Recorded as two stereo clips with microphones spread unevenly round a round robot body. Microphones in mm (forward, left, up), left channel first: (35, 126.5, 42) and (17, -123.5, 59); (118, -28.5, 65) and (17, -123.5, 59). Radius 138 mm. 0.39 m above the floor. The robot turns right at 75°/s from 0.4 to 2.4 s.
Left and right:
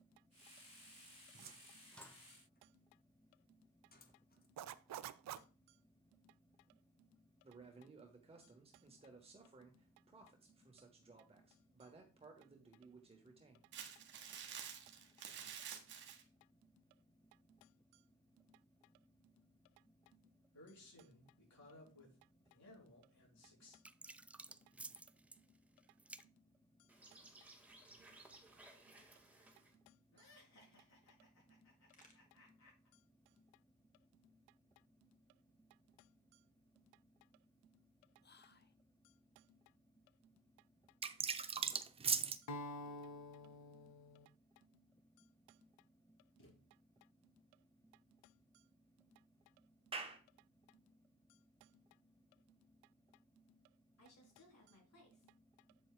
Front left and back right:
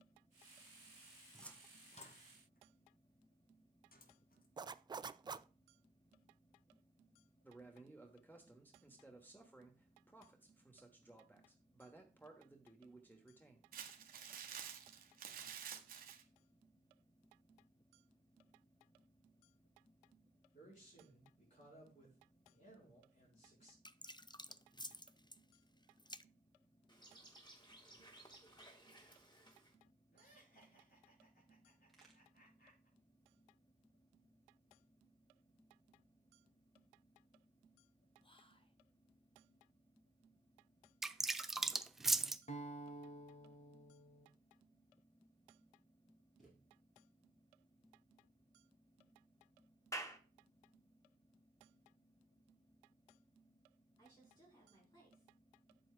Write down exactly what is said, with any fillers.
The revenue of the customs, instead of suffering, profits from such drawbacks by that part of the duty which is retained. Very soon we caught up with the animal and succeeded. I shall still have my place.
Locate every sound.
1.3 s a cupboard door: 50° right, 1.3 m; by 4.5 s 30° left, 1.3 m
4.6 s a zipper: 75° right, 0.6 m
7.4 s a man speaking: 30° right, 1.3 m
13.7 s crumpling: 145° right, 1.5 m
20.5 s a man speaking: 90° left, 5 m
23.9 s dripping: 5° right, 0.5 m
26.9 s a bird: 10° right, 2.5 m
30.1 s laughter: 70° left, 5 m
31.9 s a crack: 135° left, 2.0 m
38.2 s whispering: 80° left, 1.0 m
41.0 s dripping: 60° right, 0.8 m
42.5 s a guitar: 95° left, 0.7 m
46.4 s a thud: 135° left, 3.5 m
49.9 s a clap: 25° right, 1.5 m
54.0 s a woman speaking: 110° left, 5 m